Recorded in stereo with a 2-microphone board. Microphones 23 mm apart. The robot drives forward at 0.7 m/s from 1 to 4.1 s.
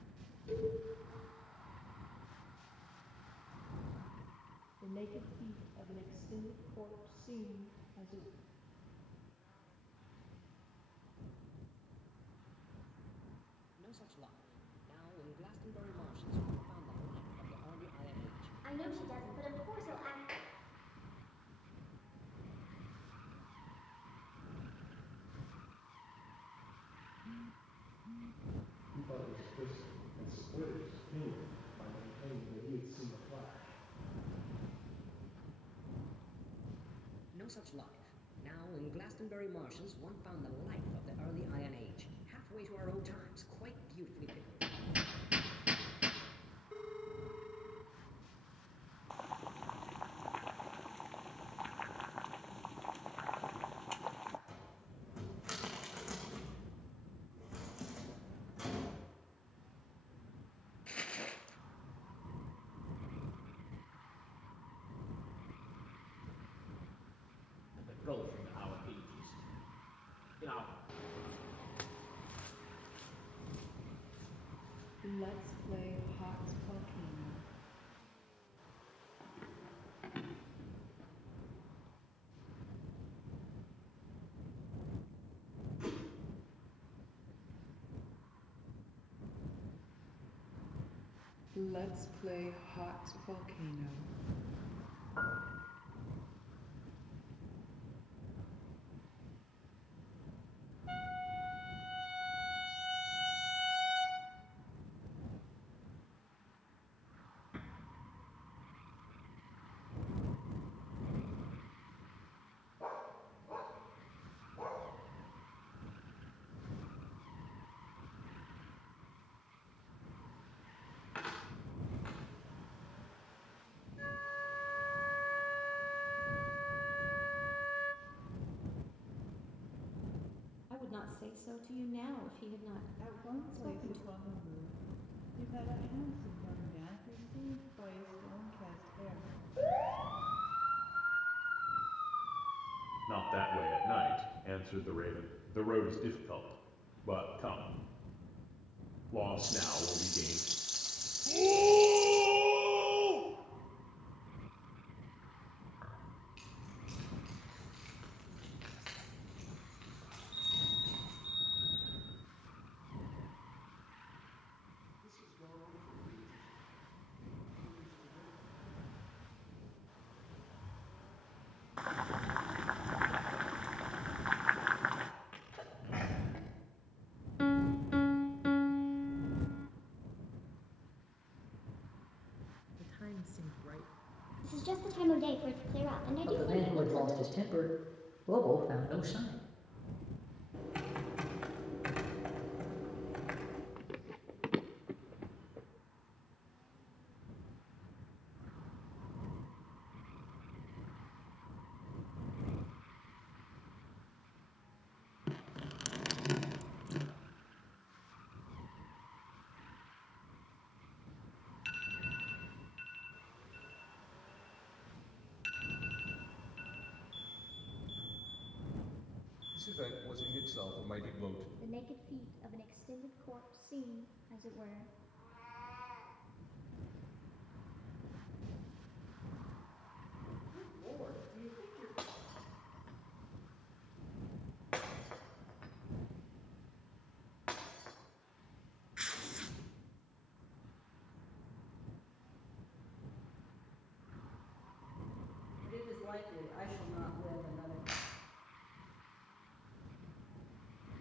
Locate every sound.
0.5 s a cowbell: 90° left, 8 m
4.8 s a woman speaking: 65° left (ahead or behind), 3 m
13.8 s a man speaking: 25° right (ahead or behind), 3 m
18.6 s a woman speaking: 15° right (ahead or behind), 7 m
20.3 s a clap: 35° right (ahead or behind), 1.9 m
27.2 s a phone buzzing: 65° right (ahead or behind), 1.4 m
28.9 s a man speaking: 80° left, 8.5 m
37.3 s a man speaking: 10° left (ahead or behind), 2.5 m
44.3 s hammering: 55° right (ahead or behind), 2.5 m
46.7 s a phone ringing: 45° right (ahead or behind), 1.4 m
49.1 s boiling: 10° left (ahead or behind), 1.0 m
54.5 s a cupboard door: 15° right (ahead or behind), 8 m
60.9 s crumpling: 55° left (ahead or behind), 1.1 m
67.8 s a man speaking: 80° left, 6 m
70.9 s footsteps: 45° left (ahead or behind), 0.6 m; by 74.9 s 55° left (ahead or behind), 5 m
75.0 s a woman speaking: 55° left (ahead or behind), 3.5 m
79.2 s running footsteps: 70° left (ahead or behind), 4.5 m; by 81.5 s 80° left, 8 m
85.8 s a whoosh: 35° right (ahead or behind), 6 m
91.5 s a woman speaking: 30° right (ahead or behind), 2.5 m
95.2 s a piano: 85° left, 7 m
100.9 s a trumpet: 35° right (ahead or behind), 2.5 m
107.5 s an explosion: 40° right (ahead or behind), 1.0 m
112.8 s a dog barking: 75° left (ahead or behind), 8 m
121.2 s a cupboard door: 40° left (ahead or behind), 7 m
124.0 s a flute: 55° left (ahead or behind), 1.5 m
130.7 s a woman speaking: 55° left (ahead or behind), 4.5 m
133.0 s a woman speaking: 25° left (ahead or behind), 4 m
139.6 s a siren: 50° left (ahead or behind), 5 m
143.1 s a man speaking: 50° left (ahead or behind), 5 m
149.4 s frying: 15° right (ahead or behind), 4.5 m
151.3 s a scream: 60° right (ahead or behind), 3.5 m
155.7 s keys jangling: 10° right (ahead or behind), 9 m
160.3 s a fire alarm: 30° right (ahead or behind), 4 m
165.0 s a man speaking: 10° left (ahead or behind), 8.5 m
168.9 s footsteps: 75° left (ahead or behind), 4.5 m
171.8 s boiling: 40° right (ahead or behind), 1.5 m
175.3 s a sneeze: 80° left, 8.5 m
177.4 s a piano: 35° left (ahead or behind), 0.9 m
182.8 s a woman speaking: 15° right (ahead or behind), 1.5 m
184.4 s a woman speaking: 25° left (ahead or behind), 4 m
186.3 s a man speaking: 10° left (ahead or behind), 5.5 m
190.5 s typing on a keyboard: 45° right (ahead or behind), 4.5 m
193.8 s running footsteps: centre (ahead or behind), 1.2 m; by 195.7 s 75° right (ahead or behind), 1.3 m
205.3 s dripping: 10° left (ahead or behind), 0.9 m
211.7 s an alarm: 10° left (ahead or behind), 3.5 m
217.1 s an alarm: 25° right (ahead or behind), 6.5 m
219.5 s a man speaking: 5° left (ahead or behind), 4.5 m
221.6 s a woman speaking: 55° right (ahead or behind), 2 m
225.2 s a cat meowing: 75° left (ahead or behind), 8.5 m
230.5 s a woman speaking: 5° left (ahead or behind), 9 m
232.0 s breaking glass: 60° left (ahead or behind), 4 m
239.0 s tearing paper: 30° right (ahead or behind), 2 m
245.7 s a woman speaking: 50° left (ahead or behind), 7.5 m
247.9 s a camera shutter: 20° left (ahead or behind), 9.5 m